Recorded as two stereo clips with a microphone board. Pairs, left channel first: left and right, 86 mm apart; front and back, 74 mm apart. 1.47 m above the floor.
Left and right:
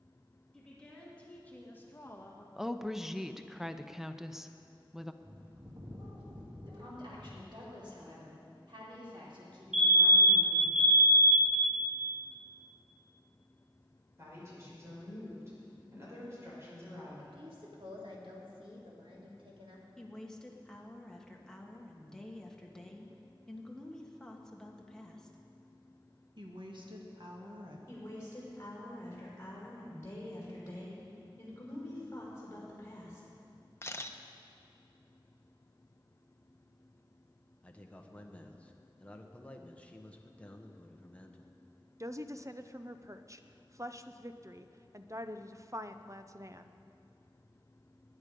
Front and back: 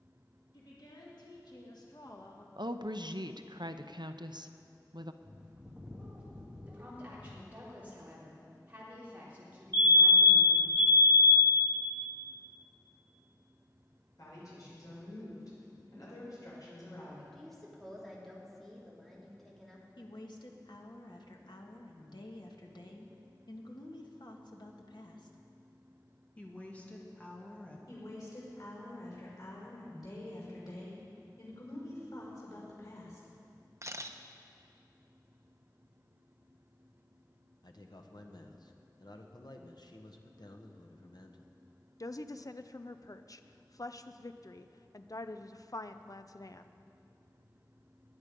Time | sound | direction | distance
0.5 | a woman speaking | 10° left | 2.5 m
2.6 | a woman speaking | 175° right | 0.7 m
5.2 | a bird | 100° right | 2.5 m
6.7 | a woman speaking | 110° right | 3.5 m
9.7 | a fire alarm | 170° right | 3.5 m
14.2 | a woman speaking | 35° right | 5.5 m
17.3 | a woman speaking | 85° right | 3 m
20.0 | a woman speaking | 5° left | 1.6 m
26.4 | a woman speaking | 70° right | 2 m
27.9 | a woman speaking | 30° left | 6 m
33.8 | a camera shutter | 145° left | 0.7 m
37.6 | a man speaking | 15° left | 1.3 m
42.0 | a woman speaking | 35° right | 0.6 m